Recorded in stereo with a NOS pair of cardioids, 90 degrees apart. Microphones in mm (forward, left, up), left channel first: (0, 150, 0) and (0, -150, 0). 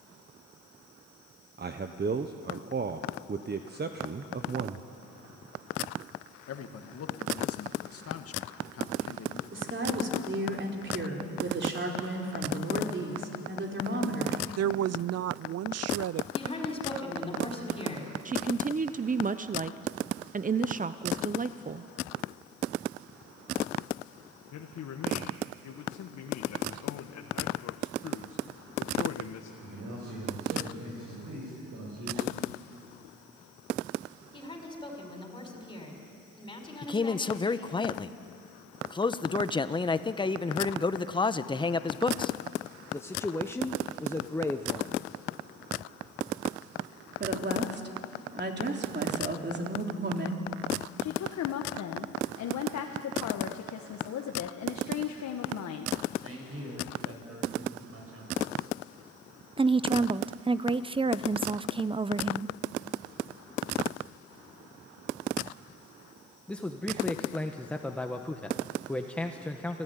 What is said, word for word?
I have bills on all, with the exception of one. Everybody looked and listened with astonishment. The sky was clear and pure, with a sharp wind from the northeast, and the thermometer. There was not one shred of. He hardly spoken when the horse appeared. She continued to be much liked, and in the shop was delightful. Yet if he remained, it would simply mean that his own and Eichlorf's crews would join in this. He hardly spoken when the horse appeared. Mounting on he came in so very quietly. Closed the door gently, and I think I even heard him go to the closet to hang up his books. The situation was a grave one. But at last, I dressed myself as an old woman. She took her muff then, and went back to the parlor to kiss Miss Elizabeth in a strange frame of mind. Then he trembled, and a great fear of himself came over him. This was briefly explained to Zeppa by Wapoota, who had chanced to encounter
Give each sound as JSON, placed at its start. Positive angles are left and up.
{"t": 1.6, "sound": "a man speaking", "azimuth_deg": -35, "distance_m": 1.1}
{"t": 6.5, "sound": "a man speaking", "azimuth_deg": 50, "distance_m": 1.7}
{"t": 9.5, "sound": "a woman speaking", "azimuth_deg": -40, "distance_m": 4.5}
{"t": 14.6, "sound": "a woman speaking", "azimuth_deg": -55, "distance_m": 0.5}
{"t": 16.3, "sound": "a woman speaking", "azimuth_deg": 20, "distance_m": 5.0}
{"t": 18.2, "sound": "a woman speaking", "azimuth_deg": -25, "distance_m": 0.7}
{"t": 24.5, "sound": "a man speaking", "azimuth_deg": 65, "distance_m": 1.7}
{"t": 29.6, "sound": "a man speaking", "azimuth_deg": -60, "distance_m": 6.0}
{"t": 34.3, "sound": "a woman speaking", "azimuth_deg": 15, "distance_m": 5.5}
{"t": 36.8, "sound": "a man speaking", "azimuth_deg": 15, "distance_m": 1.0}
{"t": 42.9, "sound": "a man speaking", "azimuth_deg": 10, "distance_m": 1.0}
{"t": 47.2, "sound": "a woman speaking", "azimuth_deg": -35, "distance_m": 3.0}
{"t": 51.0, "sound": "a woman speaking", "azimuth_deg": 65, "distance_m": 1.6}
{"t": 56.2, "sound": "a man speaking", "azimuth_deg": -50, "distance_m": 9.0}
{"t": 59.6, "sound": "a woman speaking", "azimuth_deg": -20, "distance_m": 0.6}
{"t": 66.5, "sound": "a man speaking", "azimuth_deg": 5, "distance_m": 1.2}